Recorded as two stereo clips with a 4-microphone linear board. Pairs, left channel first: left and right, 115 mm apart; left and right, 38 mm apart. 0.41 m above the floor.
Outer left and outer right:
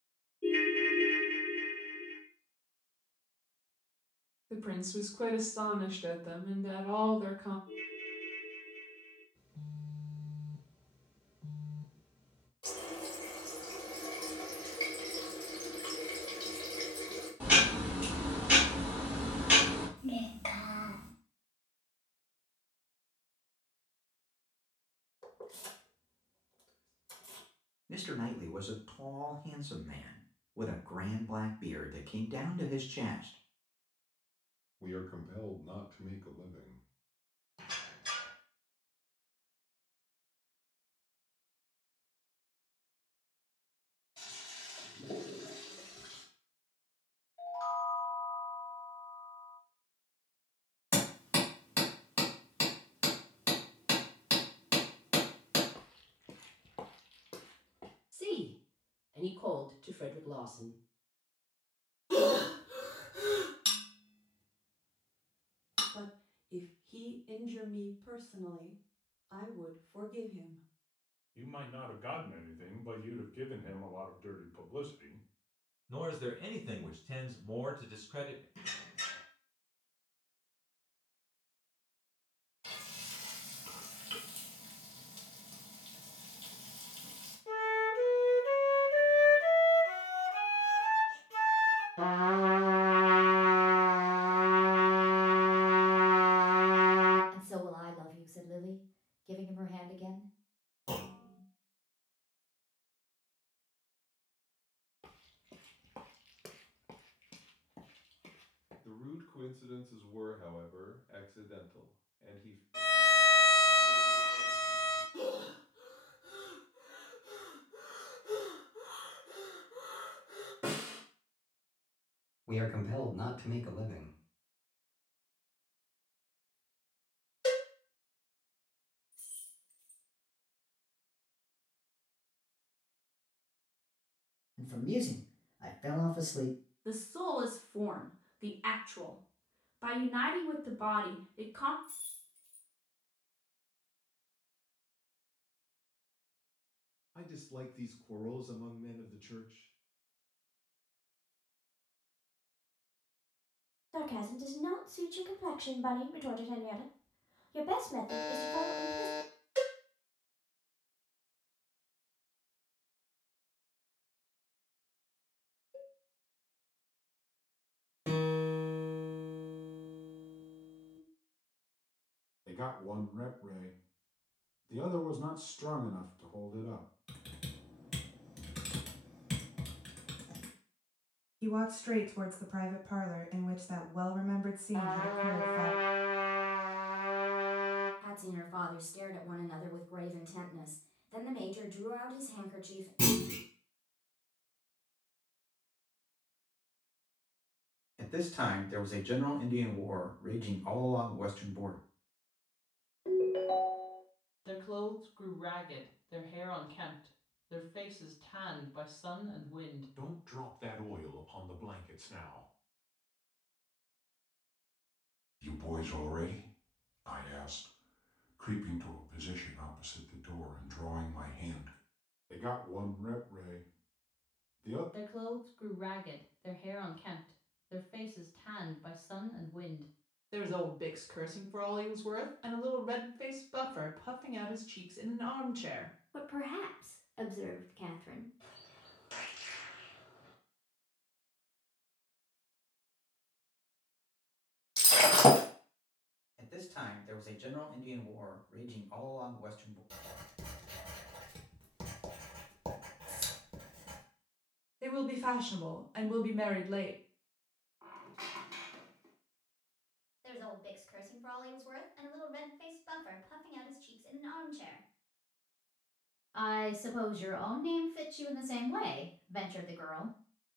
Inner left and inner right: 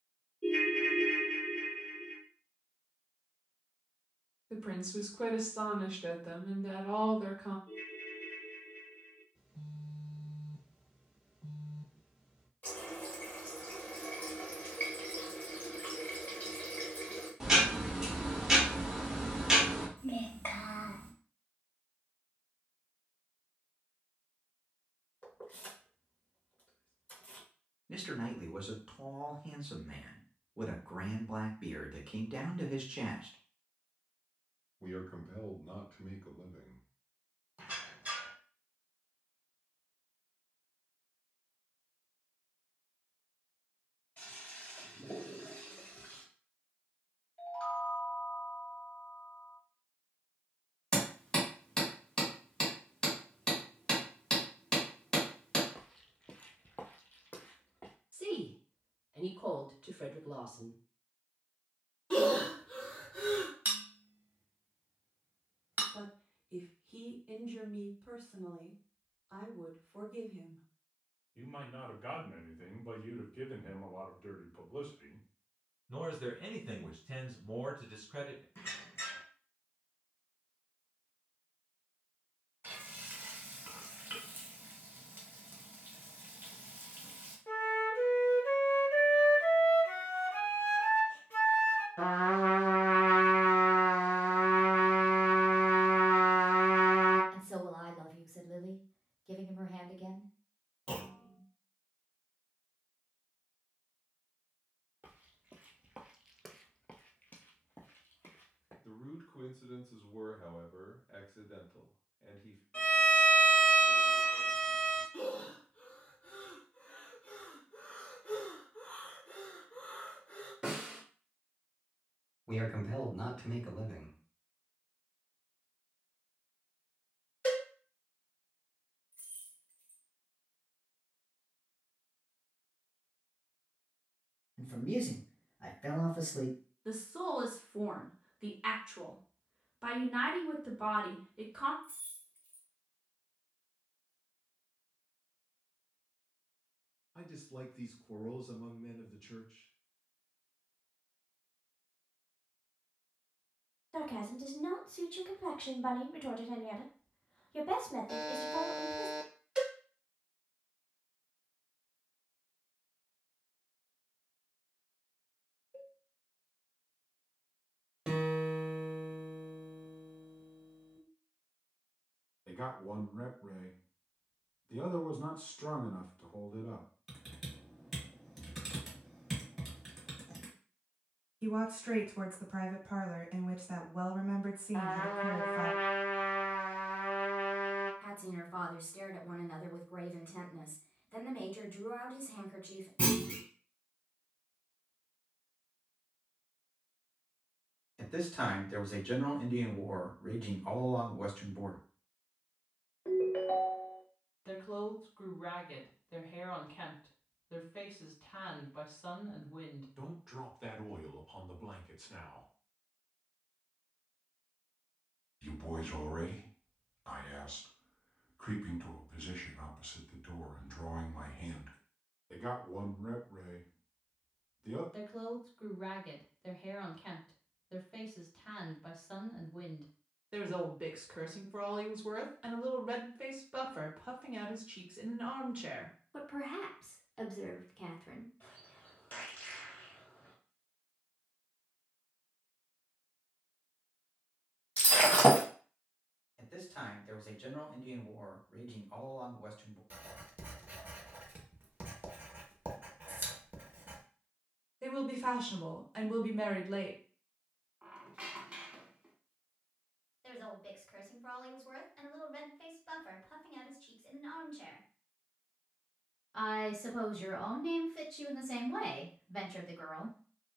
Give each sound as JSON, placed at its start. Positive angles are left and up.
{"t": 0.4, "sound": "a ringtone", "side_deg": 15, "distance_m": 0.6}
{"t": 4.5, "sound": "a woman speaking", "side_deg": -20, "distance_m": 1.1}
{"t": 7.7, "sound": "a ringtone", "side_deg": 65, "distance_m": 0.8}
{"t": 9.3, "sound": "a phone buzzing", "side_deg": -10, "distance_m": 1.0}
{"t": 12.6, "sound": "a running tap", "side_deg": 40, "distance_m": 1.5}
{"t": 17.4, "sound": "ticking", "side_deg": -15, "distance_m": 1.0}
{"t": 20.0, "sound": "a child speaking", "side_deg": 55, "distance_m": 0.9}
{"t": 25.2, "sound": "keys jangling", "side_deg": 35, "distance_m": 0.9}
{"t": 27.9, "sound": "a man speaking", "side_deg": -25, "distance_m": 0.8}
{"t": 34.8, "sound": "a man speaking", "side_deg": 30, "distance_m": 1.3}
{"t": 37.6, "sound": "a squeak", "side_deg": -45, "distance_m": 1.1}
{"t": 44.2, "sound": "a toilet flushing", "side_deg": 40, "distance_m": 1.8}
{"t": 47.4, "sound": "a chime", "side_deg": 25, "distance_m": 0.5}
{"t": 50.9, "sound": "hammering", "side_deg": 20, "distance_m": 1.4}
{"t": 55.8, "sound": "footsteps", "side_deg": 0, "distance_m": 0.7}
{"t": 58.1, "sound": "a woman speaking", "side_deg": -30, "distance_m": 1.5}
{"t": 62.1, "sound": "breathing", "side_deg": 20, "distance_m": 1.1}
{"t": 63.6, "sound": "a bell", "side_deg": -45, "distance_m": 1.1}
{"t": 65.9, "sound": "a woman speaking", "side_deg": -35, "distance_m": 1.4}
{"t": 71.3, "sound": "a man speaking", "side_deg": 20, "distance_m": 1.3}
{"t": 75.9, "sound": "a man speaking", "side_deg": -25, "distance_m": 1.4}
{"t": 78.5, "sound": "a squeak", "side_deg": 70, "distance_m": 1.5}
{"t": 82.6, "sound": "frying", "side_deg": -55, "distance_m": 1.2}
{"t": 87.5, "sound": "a flute", "side_deg": 60, "distance_m": 0.7}
{"t": 92.0, "sound": "a trumpet", "side_deg": 80, "distance_m": 1.4}
{"t": 97.3, "sound": "a woman speaking", "side_deg": 0, "distance_m": 1.3}
{"t": 100.9, "sound": "a clunk", "side_deg": 30, "distance_m": 0.8}
{"t": 105.0, "sound": "footsteps", "side_deg": -55, "distance_m": 0.9}
{"t": 108.8, "sound": "a man speaking", "side_deg": 15, "distance_m": 0.9}
{"t": 112.7, "sound": "a violin", "side_deg": 30, "distance_m": 1.1}
{"t": 115.1, "sound": "breathing", "side_deg": 35, "distance_m": 0.7}
{"t": 120.6, "sound": "a snare drum", "side_deg": -20, "distance_m": 1.3}
{"t": 122.5, "sound": "a man speaking", "side_deg": 20, "distance_m": 1.1}
{"t": 127.4, "sound": "a cowbell", "side_deg": 35, "distance_m": 1.6}
{"t": 129.1, "sound": "keys jangling", "side_deg": 40, "distance_m": 1.7}
{"t": 134.6, "sound": "a man speaking", "side_deg": 35, "distance_m": 1.9}
{"t": 136.8, "sound": "a woman speaking", "side_deg": -20, "distance_m": 0.9}
{"t": 141.8, "sound": "keys jangling", "side_deg": 50, "distance_m": 1.4}
{"t": 147.2, "sound": "a man speaking", "side_deg": 10, "distance_m": 0.7}
{"t": 153.9, "sound": "a woman speaking", "side_deg": 25, "distance_m": 0.9}
{"t": 158.1, "sound": "a buzzer", "side_deg": 10, "distance_m": 1.0}
{"t": 159.6, "sound": "a cowbell", "side_deg": -15, "distance_m": 1.6}
{"t": 165.7, "sound": "a cowbell", "side_deg": 50, "distance_m": 0.7}
{"t": 168.1, "sound": "a guitar", "side_deg": -20, "distance_m": 1.1}
{"t": 172.5, "sound": "a man speaking", "side_deg": 35, "distance_m": 1.0}
{"t": 177.1, "sound": "typing on a keyboard", "side_deg": 5, "distance_m": 1.2}
{"t": 181.4, "sound": "a woman speaking", "side_deg": -40, "distance_m": 1.2}
{"t": 184.7, "sound": "a trumpet", "side_deg": 50, "distance_m": 0.6}
{"t": 188.0, "sound": "a woman speaking", "side_deg": 50, "distance_m": 1.4}
{"t": 193.0, "sound": "a clunk", "side_deg": 45, "distance_m": 1.8}
{"t": 198.0, "sound": "a man speaking", "side_deg": 15, "distance_m": 1.4}
{"t": 203.1, "sound": "a ringtone", "side_deg": 50, "distance_m": 0.6}
{"t": 204.4, "sound": "a woman speaking", "side_deg": 40, "distance_m": 1.7}
{"t": 210.0, "sound": "a man speaking", "side_deg": -5, "distance_m": 0.9}
{"t": 215.4, "sound": "a man speaking", "side_deg": 25, "distance_m": 1.9}
{"t": 222.3, "sound": "a man speaking", "side_deg": -15, "distance_m": 0.9}
{"t": 224.9, "sound": "a woman speaking", "side_deg": 15, "distance_m": 0.9}
{"t": 230.3, "sound": "a woman speaking", "side_deg": -35, "distance_m": 1.0}
{"t": 236.1, "sound": "a woman speaking", "side_deg": 15, "distance_m": 0.8}
{"t": 238.4, "sound": "a bird", "side_deg": 45, "distance_m": 1.4}
{"t": 244.8, "sound": "breaking glass", "side_deg": 40, "distance_m": 1.6}
{"t": 246.4, "sound": "a man speaking", "side_deg": 25, "distance_m": 1.8}
{"t": 249.9, "sound": "writing", "side_deg": -45, "distance_m": 0.6}
{"t": 253.1, "sound": "a pop", "side_deg": -50, "distance_m": 0.6}
{"t": 254.8, "sound": "a woman speaking", "side_deg": -5, "distance_m": 1.1}
{"t": 257.8, "sound": "a squeak", "side_deg": -30, "distance_m": 0.6}
{"t": 260.2, "sound": "a woman speaking", "side_deg": 20, "distance_m": 1.7}
{"t": 266.3, "sound": "a woman speaking", "side_deg": 15, "distance_m": 1.1}